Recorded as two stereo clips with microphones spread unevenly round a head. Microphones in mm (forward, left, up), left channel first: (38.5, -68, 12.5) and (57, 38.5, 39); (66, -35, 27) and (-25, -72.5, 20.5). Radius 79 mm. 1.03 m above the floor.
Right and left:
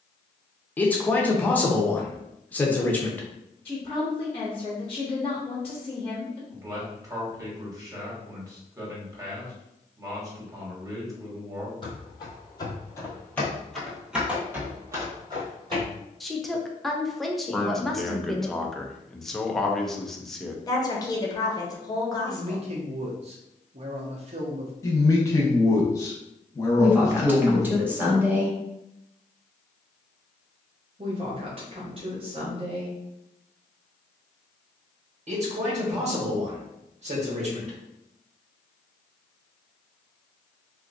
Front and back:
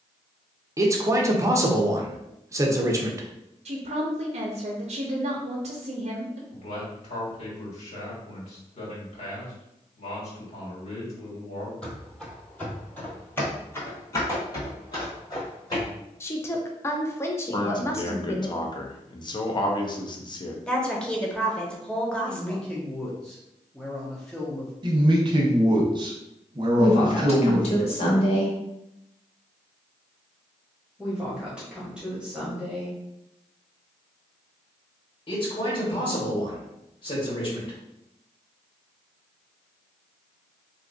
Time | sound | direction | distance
0.8 | a man speaking | 140° right | 0.7 m
3.6 | a woman speaking | 175° right | 0.6 m
6.5 | a man speaking | 15° left | 1.7 m
11.8 | running footsteps | 55° right | 1.5 m
16.2 | a woman speaking | 30° right | 0.6 m
17.5 | a man speaking | 20° right | 0.8 m
20.7 | a woman speaking | 60° right | 1.3 m
22.2 | a man speaking | 105° left | 0.7 m
24.8 | a man speaking | 145° right | 0.9 m
26.8 | a woman speaking | 5° left | 1.4 m
31.0 | a woman speaking | 125° left | 1.0 m
35.3 | a man speaking | 65° left | 1.7 m